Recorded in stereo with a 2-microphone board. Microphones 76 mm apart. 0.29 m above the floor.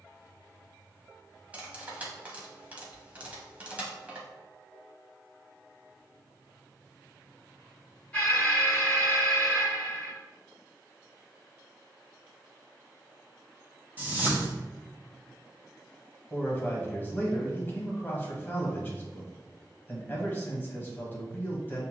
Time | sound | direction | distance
1.5 | cutlery clinking | 20° right (ahead or behind) | 1.2 m
8.1 | an alarm | 15° left (ahead or behind) | 1.8 m
14.0 | a whoosh | 20° right (ahead or behind) | 1.1 m
16.3 | a man speaking | 25° left (ahead or behind) | 1.4 m